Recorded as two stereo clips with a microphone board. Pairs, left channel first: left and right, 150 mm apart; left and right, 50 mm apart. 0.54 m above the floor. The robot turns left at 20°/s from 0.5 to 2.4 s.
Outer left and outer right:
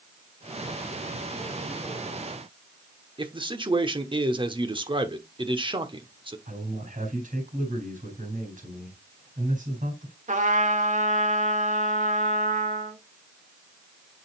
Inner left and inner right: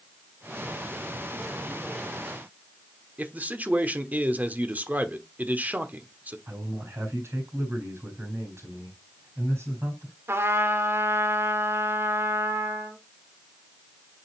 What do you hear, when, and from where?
3.2 s a man speaking: 35° right (ahead or behind), 1.1 m
6.5 s a man speaking: 60° right (ahead or behind), 4.5 m
10.3 s a trumpet: 55° right (ahead or behind), 1.2 m